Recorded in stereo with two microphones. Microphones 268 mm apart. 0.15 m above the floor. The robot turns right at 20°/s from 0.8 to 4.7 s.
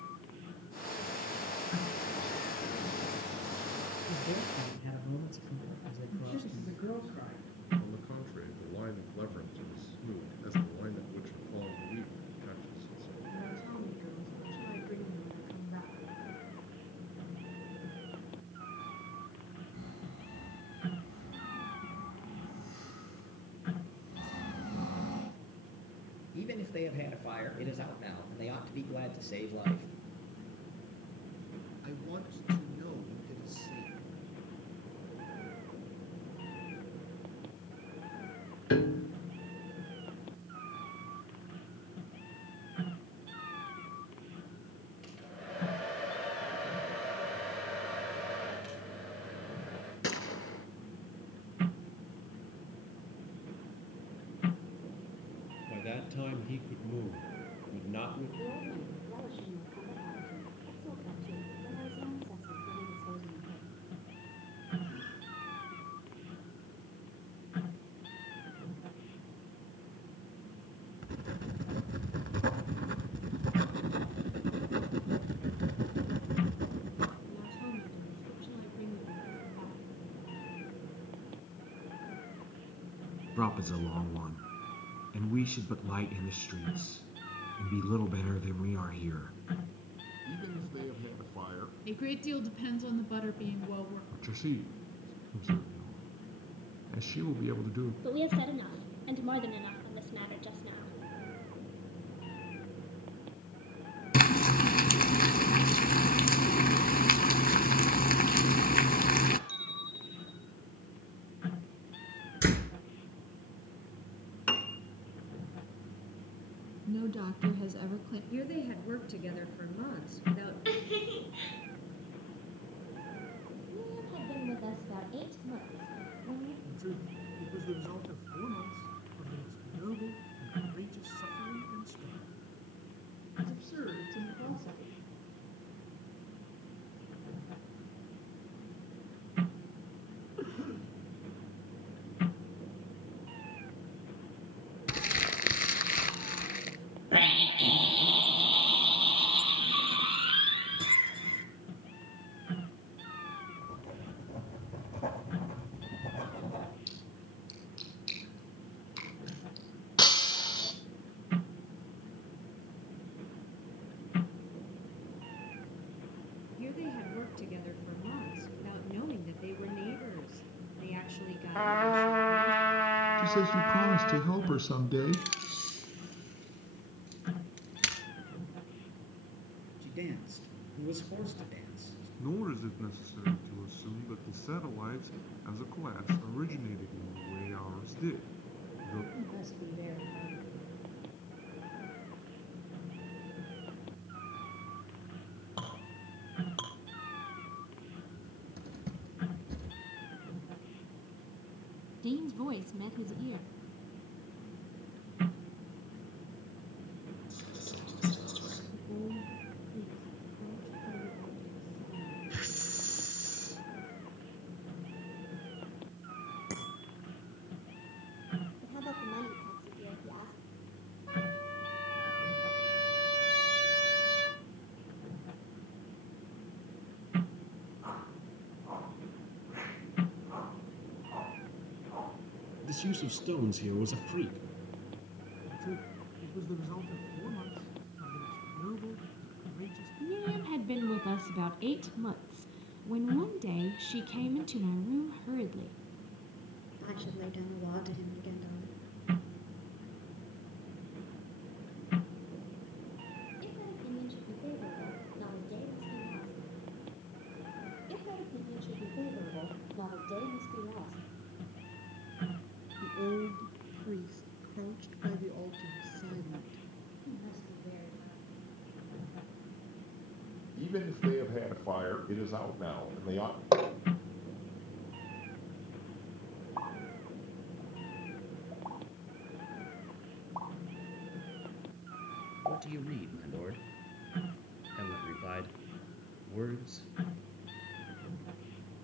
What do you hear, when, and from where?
4.1 s a man speaking: 65° left (ahead or behind), 3.5 m; by 6.8 s 60° left (ahead or behind), 3.5 m
6.1 s a man speaking: 45° left (ahead or behind), 6.5 m
7.8 s a man speaking: 55° left (ahead or behind), 1.9 m
13.3 s a woman speaking: 55° left (ahead or behind), 5.5 m
19.7 s snoring: 55° left (ahead or behind), 9.5 m
26.3 s a man speaking: 40° left (ahead or behind), 3.5 m
31.8 s a man speaking: 40° right (ahead or behind), 1.3 m
38.7 s a piano: 70° left (ahead or behind), 0.8 m
45.0 s a hair dryer: centre (ahead or behind), 8.5 m
50.0 s a gunshot: 55° left (ahead or behind), 1.2 m
55.7 s a man speaking: 30° left (ahead or behind), 3 m
58.4 s a woman speaking: 5° right (ahead or behind), 5 m
64.8 s a guitar: 60° left (ahead or behind), 4.5 m
71.0 s writing: 45° right (ahead or behind), 0.8 m
77.2 s a woman speaking: 70° left (ahead or behind), 5 m
83.4 s a man speaking: 5° left (ahead or behind), 1.1 m
90.2 s a man speaking: 20° right (ahead or behind), 1.0 m
91.8 s a woman speaking: 30° left (ahead or behind), 1.5 m
94.1 s a man speaking: 15° right (ahead or behind), 1.8 m
98.0 s a woman speaking: 20° right (ahead or behind), 2 m
104.1 s frying: 35° left (ahead or behind), 0.5 m
109.5 s a bicycle bell: 70° left (ahead or behind), 2.5 m
112.4 s a door slam: 35° right (ahead or behind), 1.2 m
114.5 s a piano: 5° left (ahead or behind), 1.5 m
116.9 s a woman speaking: 20° right (ahead or behind), 1.3 m
118.3 s a woman speaking: 35° left (ahead or behind), 2 m
120.7 s a giggle: 50° left (ahead or behind), 4.5 m
123.7 s a woman speaking: 20° right (ahead or behind), 6.5 m
126.6 s a man speaking: 10° right (ahead or behind), 1.8 m
133.4 s a woman speaking: 50° left (ahead or behind), 6.5 m
140.4 s a cough: 5° left (ahead or behind), 5 m
144.9 s crumpling: 35° left (ahead or behind), 0.7 m
147.1 s a scream: 20° right (ahead or behind), 2.5 m
153.6 s writing: 25° left (ahead or behind), 4.5 m
156.9 s a splash: 75° left (ahead or behind), 4 m
160.0 s breaking glass: 15° left (ahead or behind), 1.8 m
166.6 s a woman speaking: 30° left (ahead or behind), 1.4 m
171.6 s a trumpet: 5° left (ahead or behind), 4 m
173.2 s a man speaking: 15° left (ahead or behind), 1.3 m
175.1 s tape being pulled: 45° right (ahead or behind), 2 m
179.8 s a man speaking: 45° right (ahead or behind), 3.5 m
182.2 s a man speaking: 10° left (ahead or behind), 1.1 m
189.1 s a woman speaking: 10° right (ahead or behind), 3.5 m
195.6 s a clink: 15° right (ahead or behind), 3 m
198.2 s a cupboard door: 35° right (ahead or behind), 2.5 m
202.0 s a woman speaking: 20° right (ahead or behind), 1.0 m
207.3 s whispering: 45° left (ahead or behind), 3.5 m
208.7 s a woman speaking: 30° left (ahead or behind), 1.4 m
212.3 s a hiss: 65° right (ahead or behind), 0.6 m
216.5 s a bicycle bell: 35° left (ahead or behind), 5.5 m
218.6 s a woman speaking: 20° left (ahead or behind), 8 m
221.1 s a trumpet: 15° left (ahead or behind), 10 m
227.8 s a whoosh: 10° right (ahead or behind), 3 m
232.6 s a man speaking: 30° right (ahead or behind), 1.8 m
235.5 s a man speaking: 15° left (ahead or behind), 1.1 m
240.0 s a woman speaking: 25° right (ahead or behind), 1.2 m
246.8 s a woman speaking: 50° left (ahead or behind), 3 m
253.4 s a woman speaking: 40° left (ahead or behind), 5 m
257.9 s a woman speaking: 25° left (ahead or behind), 6.5 m
262.8 s a woman speaking: 35° right (ahead or behind), 1.6 m
267.1 s a woman speaking: 35° left (ahead or behind), 6 m
270.6 s a man speaking: 5° left (ahead or behind), 5.5 m
273.5 s hammering: 15° right (ahead or behind), 4 m
276.6 s a pop: 10° right (ahead or behind), 5.5 m
282.5 s a man speaking: centre (ahead or behind), 2 m